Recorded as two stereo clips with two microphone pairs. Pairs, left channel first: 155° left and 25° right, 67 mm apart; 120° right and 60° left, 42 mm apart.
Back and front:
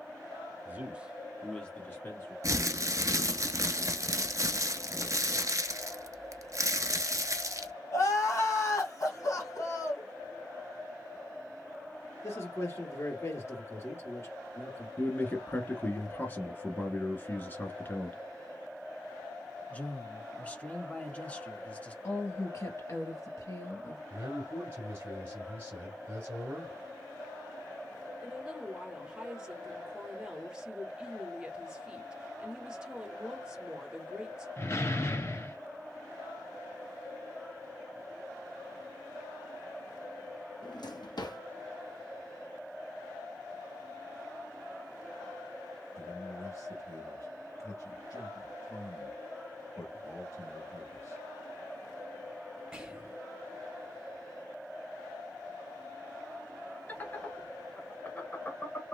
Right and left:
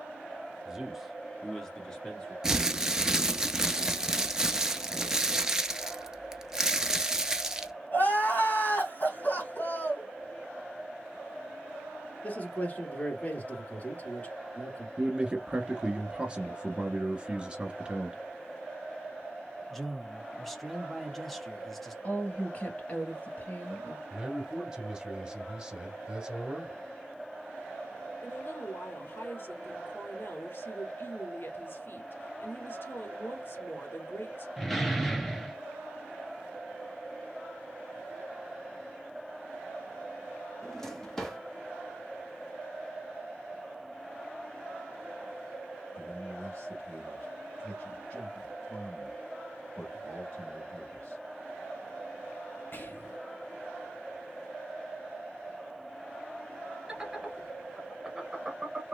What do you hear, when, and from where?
0.7 s a man speaking: 5° right, 1.3 m; by 2.3 s straight behind, 1.5 m
2.4 s crumpling: 15° right, 0.7 m
7.9 s crying: 165° right, 2.5 m
12.2 s a man speaking: 165° right, 2.5 m
15.0 s a man speaking: 110° left, 2 m
19.7 s a man speaking: 155° left, 1.1 m
22.0 s a woman speaking: 175° right, 2.5 m
24.1 s a man speaking: straight ahead, 1.6 m
28.2 s a woman speaking: 105° right, 2 m
34.6 s a door slam: 155° left, 0.9 m
40.6 s a drawer: 160° left, 1.2 m
46.0 s a man speaking: straight behind, 2 m
52.7 s whispering: 105° right, 2.5 m
56.9 s laughter: 120° left, 1.6 m